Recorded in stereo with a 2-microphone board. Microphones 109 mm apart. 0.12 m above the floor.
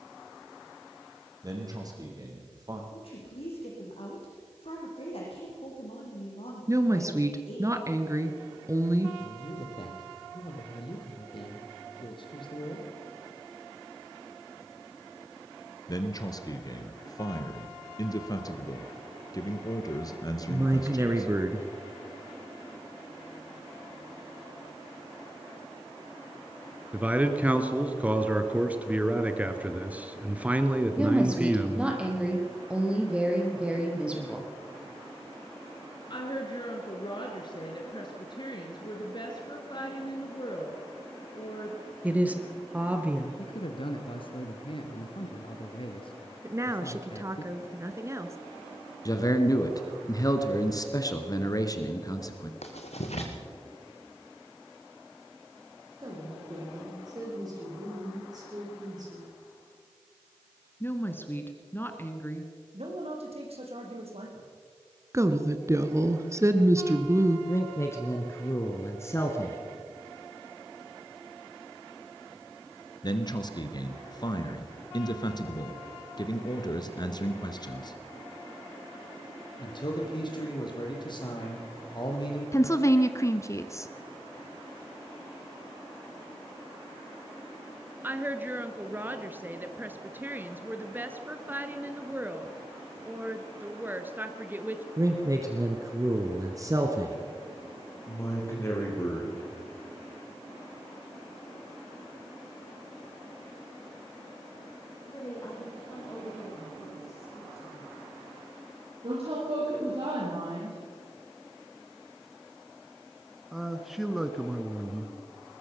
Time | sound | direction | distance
1.4 | a man speaking | 35° right (ahead or behind) | 5.5 m
2.9 | a woman speaking | 60° left (ahead or behind) | 6 m
6.7 | a woman speaking | 30° right (ahead or behind) | 1.8 m
9.2 | a man speaking | 50° left (ahead or behind) | 4 m
15.9 | a man speaking | 35° left (ahead or behind) | 1.8 m
20.5 | a man speaking | 25° right (ahead or behind) | 1.4 m
26.9 | a man speaking | 15° right (ahead or behind) | 1.9 m
31.0 | a woman speaking | 10° right (ahead or behind) | 4.5 m
36.1 | a woman speaking | 45° left (ahead or behind) | 2 m
42.0 | a woman speaking | 15° right (ahead or behind) | 2 m
43.4 | a man speaking | 55° left (ahead or behind) | 2 m
46.4 | a woman speaking | 30° right (ahead or behind) | 1.3 m
49.0 | a man speaking | 35° left (ahead or behind) | 2 m
52.6 | writing | 80° left | 3.5 m
56.0 | a woman speaking | 35° right (ahead or behind) | 8 m
60.8 | a woman speaking | 20° left (ahead or behind) | 1.8 m
62.7 | a man speaking | 70° right (ahead or behind) | 5.5 m
65.1 | a woman speaking | 30° right (ahead or behind) | 1.5 m
67.5 | a man speaking | 25° left (ahead or behind) | 1.7 m
73.0 | a man speaking | 40° left (ahead or behind) | 1.8 m
79.6 | a man speaking | 45° left (ahead or behind) | 4.5 m
82.5 | a woman speaking | 30° left (ahead or behind) | 1.2 m
88.0 | a woman speaking | 20° right (ahead or behind) | 1.6 m
95.0 | a man speaking | 30° right (ahead or behind) | 1.6 m
98.1 | a man speaking | 25° left (ahead or behind) | 7 m
105.0 | a woman speaking | 30° left (ahead or behind) | 7.5 m
109.0 | a woman speaking | 60° right (ahead or behind) | 6 m
113.5 | a man speaking | 5° right (ahead or behind) | 1.3 m